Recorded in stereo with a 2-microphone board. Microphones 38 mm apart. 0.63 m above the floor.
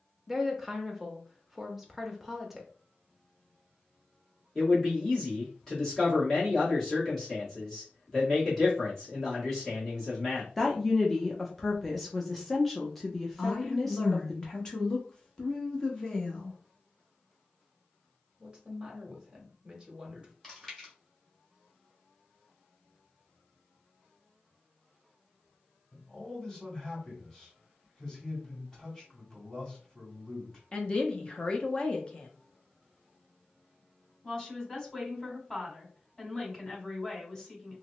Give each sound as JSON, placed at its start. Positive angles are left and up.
{"t": 0.3, "sound": "a woman speaking", "side_deg": -10, "distance_m": 0.7}
{"t": 4.5, "sound": "a man speaking", "side_deg": 10, "distance_m": 1.3}
{"t": 10.6, "sound": "a woman speaking", "side_deg": 0, "distance_m": 0.6}
{"t": 13.4, "sound": "a woman speaking", "side_deg": 20, "distance_m": 0.9}
{"t": 18.4, "sound": "a woman speaking", "side_deg": -20, "distance_m": 1.5}
{"t": 20.4, "sound": "chewing", "side_deg": 10, "distance_m": 1.4}
{"t": 25.9, "sound": "a man speaking", "side_deg": 15, "distance_m": 2.0}
{"t": 30.7, "sound": "a woman speaking", "side_deg": 25, "distance_m": 0.7}
{"t": 34.2, "sound": "a woman speaking", "side_deg": 15, "distance_m": 1.9}